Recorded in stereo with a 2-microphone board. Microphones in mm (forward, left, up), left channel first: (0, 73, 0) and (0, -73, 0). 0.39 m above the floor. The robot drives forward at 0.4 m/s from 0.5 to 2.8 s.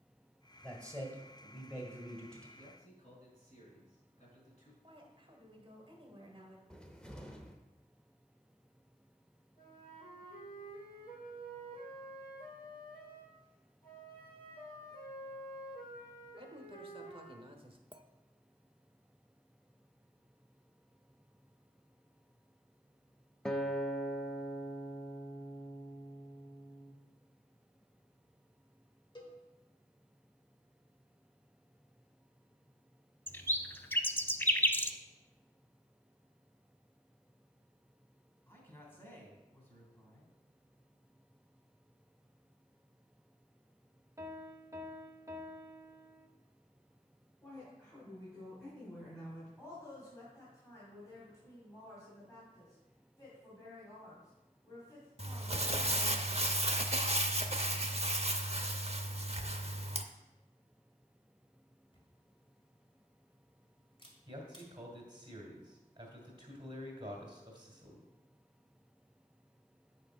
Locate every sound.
0.6 s a man speaking: 10° left (ahead or behind), 1.5 m; by 2.5 s 5° left (ahead or behind), 2 m
2.6 s a man speaking: 55° left (ahead or behind), 4 m; by 4.7 s 50° left (ahead or behind), 4 m
4.8 s a woman speaking: 35° right (ahead or behind), 1.7 m
6.7 s a cupboard door: 5° left (ahead or behind), 0.9 m
9.6 s a flute: 80° left, 3.5 m
16.4 s a man speaking: 40° right (ahead or behind), 1.0 m
17.9 s a clink: 35° right (ahead or behind), 0.5 m
23.4 s a guitar: 5° left (ahead or behind), 0.6 m
29.1 s a cowbell: 30° left (ahead or behind), 1.3 m
33.3 s a bird: 15° left (ahead or behind), 0.5 m
38.5 s a man speaking: 15° left (ahead or behind), 3 m
44.2 s a piano: 20° right (ahead or behind), 0.8 m
47.4 s a woman speaking: 25° left (ahead or behind), 4 m
49.6 s a woman speaking: 25° left (ahead or behind), 3 m
55.2 s crumpling: 45° right (ahead or behind), 0.7 m
61.9 s a camera shutter: 35° left (ahead or behind), 1.7 m
64.3 s a man speaking: 35° right (ahead or behind), 2.5 m